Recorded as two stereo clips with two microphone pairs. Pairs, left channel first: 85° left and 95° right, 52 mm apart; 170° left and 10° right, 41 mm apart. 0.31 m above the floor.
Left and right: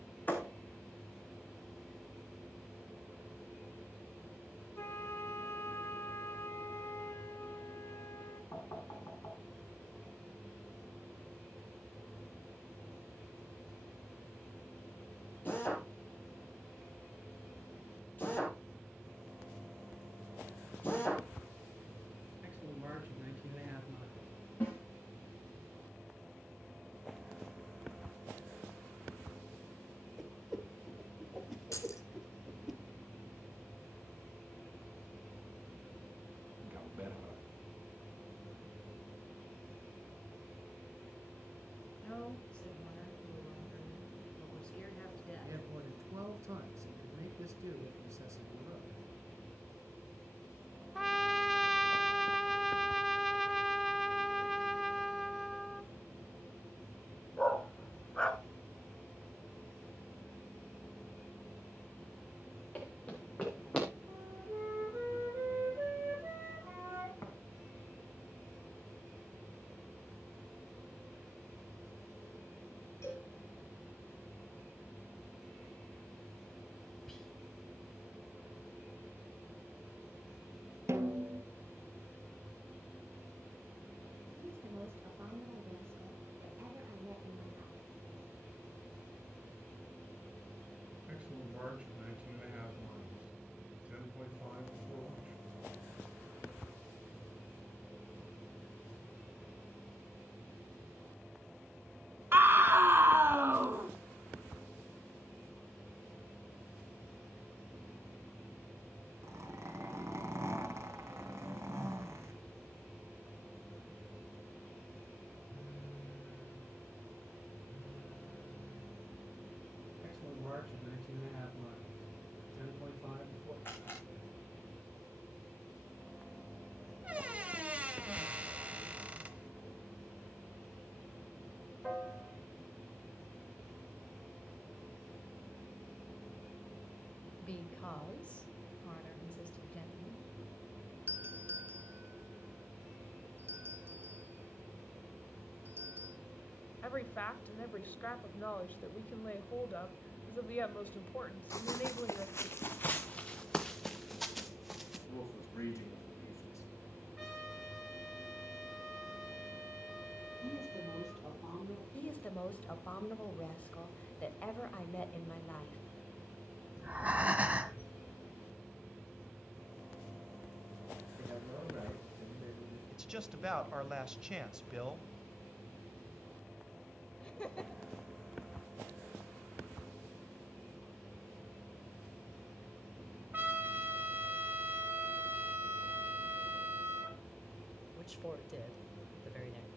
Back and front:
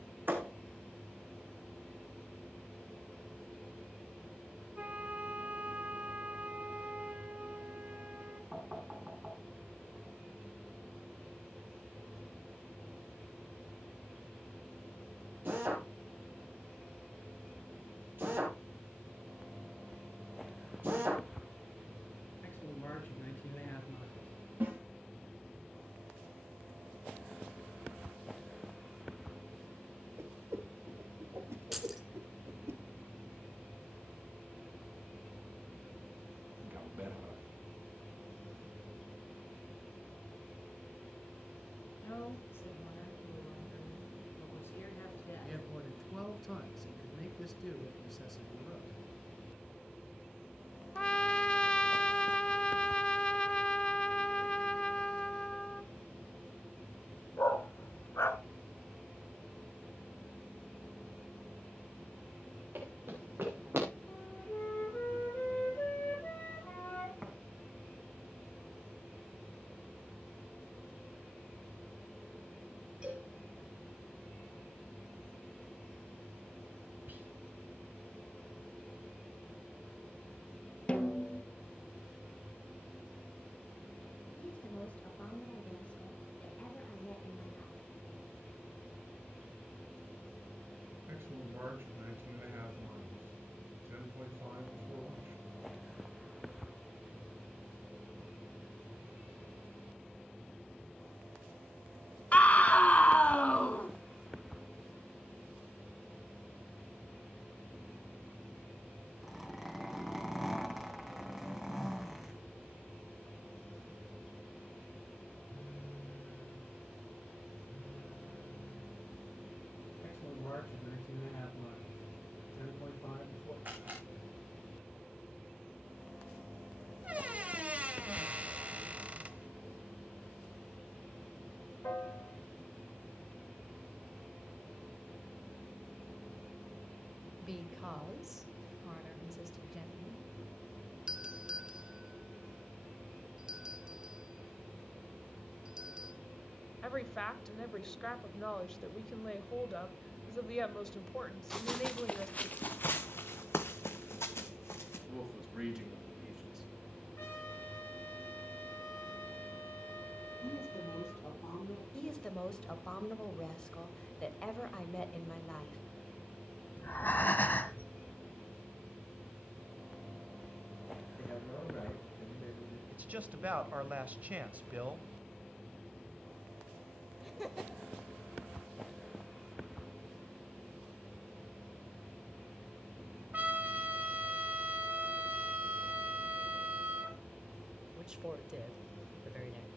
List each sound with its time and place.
0.3 s a thud: 25° left, 3 m
4.8 s a flute: 40° left, 0.8 m
8.5 s knocking: 65° left, 2.5 m
15.4 s a drill: 25° left, 6 m
22.4 s a man speaking: 155° right, 6.5 m
24.6 s a snare drum: 25° left, 8.5 m
30.2 s a whoosh: 15° right, 1.7 m
31.7 s keys jangling: 75° left, 2.5 m
36.6 s a man speaking: 50° right, 3 m
42.0 s a woman speaking: 150° left, 4 m
45.4 s a man speaking: 105° right, 3 m
51.0 s a trumpet: 170° right, 0.5 m
57.4 s a dog barking: 155° left, 1.2 m
62.8 s running footsteps: 20° left, 7.5 m; by 63.9 s 10° left, 6.5 m
64.1 s a flute: 140° right, 7 m
67.2 s tapping: 85° left, 3.5 m
73.0 s a cowbell: 55° left, 7 m
77.1 s whispering: straight ahead, 1.6 m
80.9 s a snare drum: 130° right, 1.4 m
84.4 s a woman speaking: 140° right, 5 m
91.1 s a man speaking: 25° right, 4.5 m
102.3 s a scream: 140° right, 2.5 m
109.2 s a zipper: 95° right, 2.5 m
115.5 s a phone buzzing: 135° left, 3 m
120.0 s a man speaking: 175° left, 8 m
123.7 s a camera shutter: 35° left, 5.5 m
127.0 s a squeak: 50° right, 1.1 m
131.8 s a piano: 160° left, 3.5 m
137.4 s a woman speaking: 55° left, 1.5 m
141.1 s a doorbell: 75° right, 2.5 m
146.8 s a woman speaking: 100° left, 1.0 m
151.5 s running footsteps: 85° left, 1.3 m; by 155.0 s straight behind, 2.5 m
155.1 s a man speaking: 60° left, 5 m
157.2 s a trumpet: straight behind, 5 m
160.4 s a woman speaking: straight behind, 8.5 m
161.9 s a woman speaking: 115° left, 1.6 m
166.8 s breathing: 155° right, 1.7 m
171.2 s a man speaking: 140° right, 5 m
172.9 s a man speaking: 30° right, 1.2 m
177.2 s laughter: 55° left, 0.9 m
183.3 s a trumpet: 50° right, 3.5 m
187.9 s a man speaking: 20° right, 1.1 m